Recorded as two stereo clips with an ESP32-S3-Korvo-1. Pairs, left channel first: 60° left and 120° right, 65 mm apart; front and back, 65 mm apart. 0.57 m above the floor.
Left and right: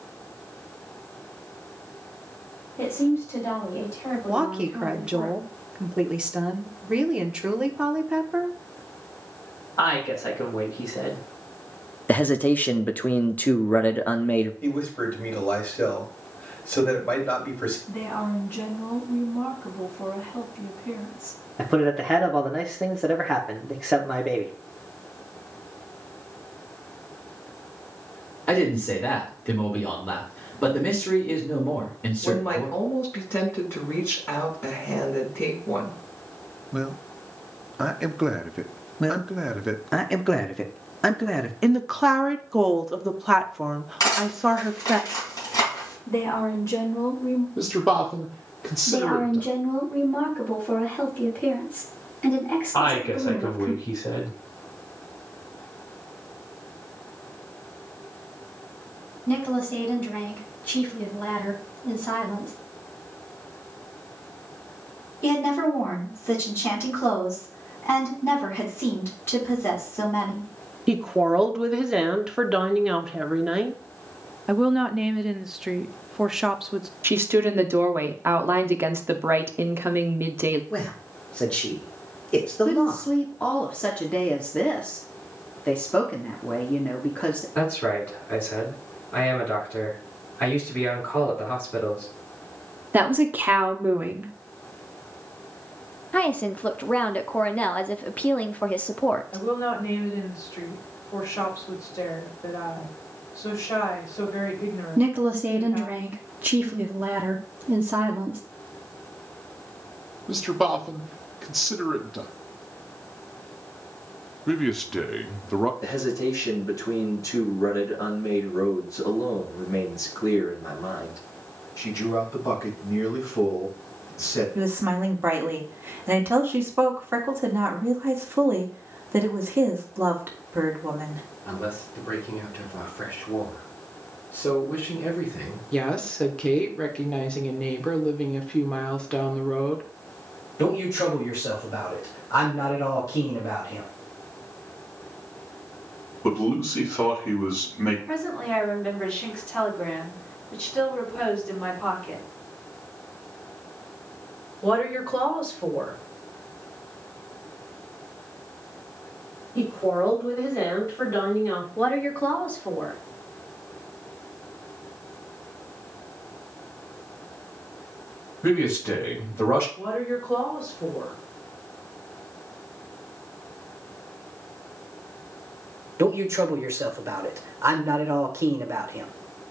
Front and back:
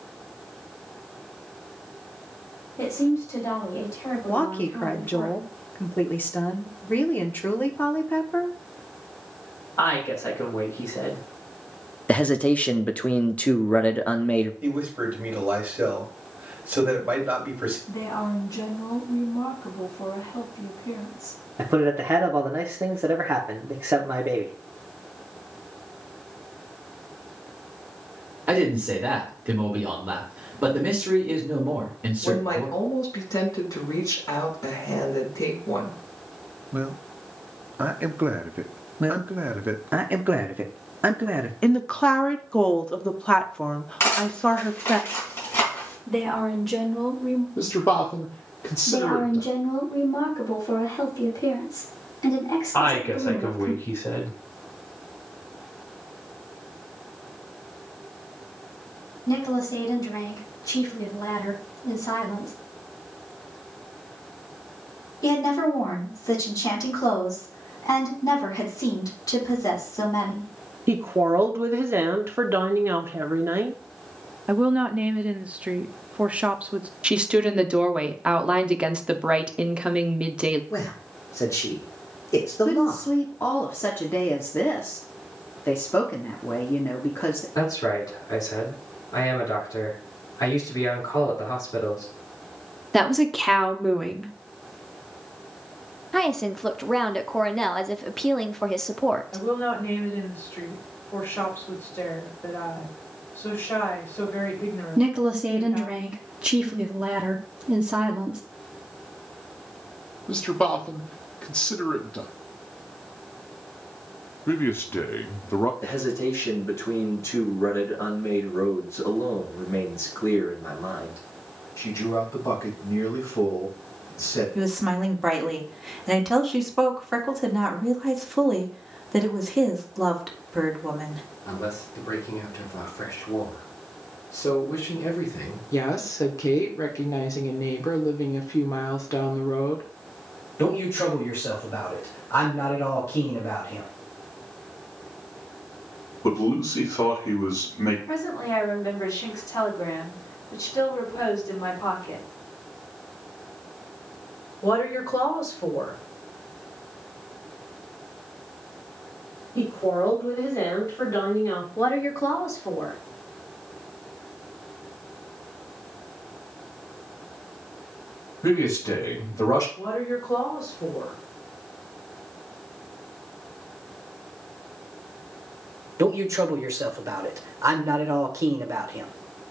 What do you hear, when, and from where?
2.8 s a woman speaking: 25° left, 2 m; by 5.3 s 30° left, 4 m
4.3 s a woman speaking: 50° right, 1.1 m
9.8 s a woman speaking: 40° left, 4 m
12.1 s a man speaking: 40° left, 0.6 m
14.6 s a man speaking: 115° left, 3 m
17.9 s a woman speaking: 5° left, 3.5 m
21.6 s a man speaking: 145° left, 1.0 m
28.5 s a man speaking: 125° left, 2 m
32.2 s a woman speaking: 10° left, 4.5 m
36.7 s a man speaking: 170° left, 0.7 m
39.0 s a man speaking: 140° left, 0.7 m
41.6 s a woman speaking: 45° right, 0.7 m
44.0 s cutlery clinking: 45° left, 3.5 m
46.1 s a woman speaking: 90° left, 1.9 m
47.6 s a man speaking: 30° right, 0.9 m
48.9 s a woman speaking: straight ahead, 3 m
52.7 s a woman speaking: 45° left, 4 m
59.3 s a woman speaking: 5° left, 4 m
65.2 s a woman speaking: 15° left, 4.5 m
70.9 s a woman speaking: 165° left, 0.9 m
74.5 s a woman speaking: 170° left, 0.6 m
77.0 s a woman speaking: 115° right, 0.7 m
80.7 s a man speaking: 5° right, 1.5 m
82.7 s a woman speaking: 5° left, 0.9 m
87.5 s a man speaking: straight ahead, 5 m
92.9 s a woman speaking: 90° right, 0.8 m
96.1 s a woman speaking: 80° left, 0.7 m
99.3 s a woman speaking: 50° left, 3 m
105.0 s a woman speaking: 130° right, 0.9 m
110.3 s a man speaking: 40° right, 1.0 m
114.5 s a man speaking: 25° right, 0.8 m
115.8 s a man speaking: 40° left, 3.5 m
121.8 s a man speaking: 30° left, 4 m
124.5 s a woman speaking: 95° right, 1.6 m
131.4 s a man speaking: 15° left, 2.5 m
135.7 s a woman speaking: 10° right, 1.1 m
140.6 s a man speaking: 40° left, 2.5 m
146.2 s a man speaking: 10° left, 5 m
148.1 s a woman speaking: 10° right, 3.5 m
154.6 s a woman speaking: 10° right, 2.5 m
159.6 s a woman speaking: 25° left, 3.5 m
161.8 s a woman speaking: straight ahead, 1.7 m
168.4 s a man speaking: 15° left, 4 m
169.8 s a woman speaking: 5° right, 3 m
176.0 s a man speaking: 155° right, 1.5 m